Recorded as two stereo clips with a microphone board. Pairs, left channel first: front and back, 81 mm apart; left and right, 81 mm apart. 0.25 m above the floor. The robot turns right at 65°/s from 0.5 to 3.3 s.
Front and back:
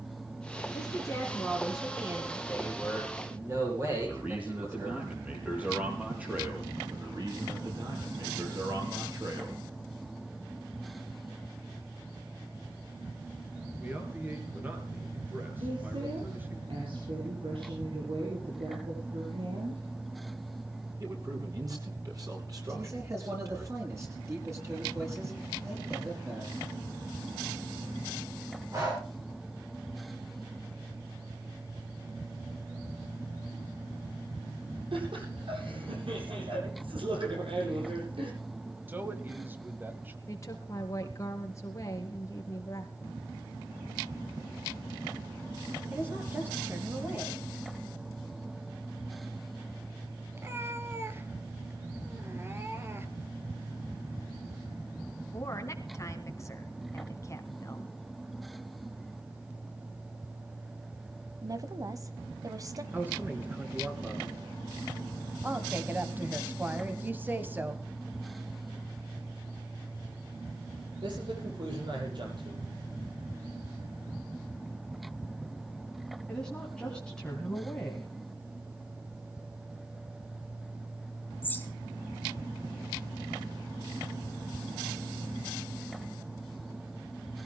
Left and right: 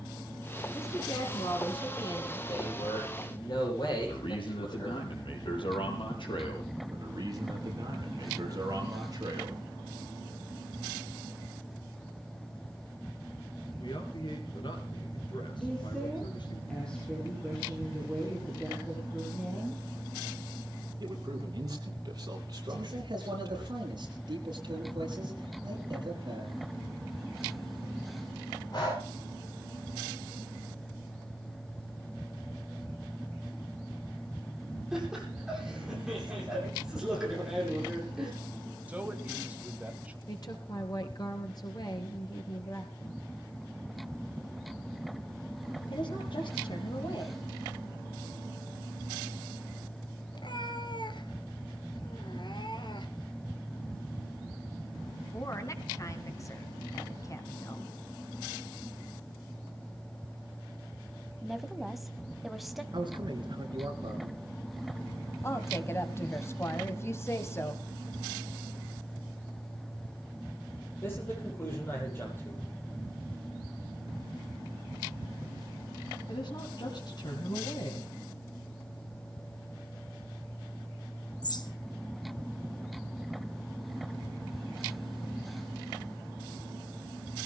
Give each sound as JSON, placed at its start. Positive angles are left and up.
{"t": 0.7, "sound": "a woman speaking", "azimuth_deg": 30, "distance_m": 3.0}
{"t": 2.5, "sound": "a man speaking", "azimuth_deg": 75, "distance_m": 9.5}
{"t": 4.0, "sound": "a man speaking", "azimuth_deg": 110, "distance_m": 6.5}
{"t": 6.9, "sound": "a man speaking", "azimuth_deg": -135, "distance_m": 6.0}
{"t": 13.8, "sound": "a man speaking", "azimuth_deg": 115, "distance_m": 4.0}
{"t": 15.6, "sound": "a woman speaking", "azimuth_deg": 170, "distance_m": 6.0}
{"t": 21.0, "sound": "a man speaking", "azimuth_deg": -135, "distance_m": 7.5}
{"t": 22.7, "sound": "a man speaking", "azimuth_deg": -125, "distance_m": 6.5}
{"t": 28.7, "sound": "breathing", "azimuth_deg": 130, "distance_m": 9.0}
{"t": 34.9, "sound": "laughter", "azimuth_deg": -175, "distance_m": 9.5}
{"t": 38.9, "sound": "a man speaking", "azimuth_deg": -140, "distance_m": 1.7}
{"t": 40.3, "sound": "a woman speaking", "azimuth_deg": 50, "distance_m": 4.0}
{"t": 45.9, "sound": "a woman speaking", "azimuth_deg": 110, "distance_m": 5.0}
{"t": 50.3, "sound": "a cat meowing", "azimuth_deg": 120, "distance_m": 1.4}
{"t": 55.3, "sound": "a woman speaking", "azimuth_deg": 45, "distance_m": 2.0}
{"t": 61.4, "sound": "a woman speaking", "azimuth_deg": 180, "distance_m": 1.4}
{"t": 62.9, "sound": "a man speaking", "azimuth_deg": -110, "distance_m": 3.0}
{"t": 65.4, "sound": "a woman speaking", "azimuth_deg": 125, "distance_m": 1.7}
{"t": 71.0, "sound": "a man speaking", "azimuth_deg": 155, "distance_m": 8.5}
{"t": 76.3, "sound": "a woman speaking", "azimuth_deg": 80, "distance_m": 2.5}
{"t": 81.4, "sound": "a bird", "azimuth_deg": 65, "distance_m": 1.5}